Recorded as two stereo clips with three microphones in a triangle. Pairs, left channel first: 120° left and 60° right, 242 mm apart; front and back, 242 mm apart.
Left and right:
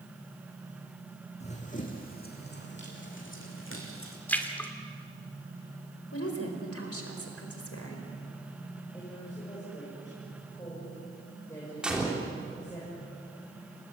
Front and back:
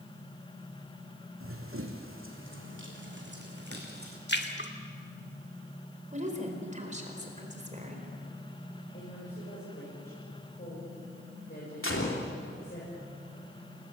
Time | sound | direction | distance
1.4 | running footsteps | straight behind | 3.5 m
4.3 | a splash | 40° left | 2.0 m
6.1 | a woman speaking | 120° left | 4 m
8.9 | a woman speaking | 45° left | 7 m
11.8 | a gunshot | 25° left | 3.5 m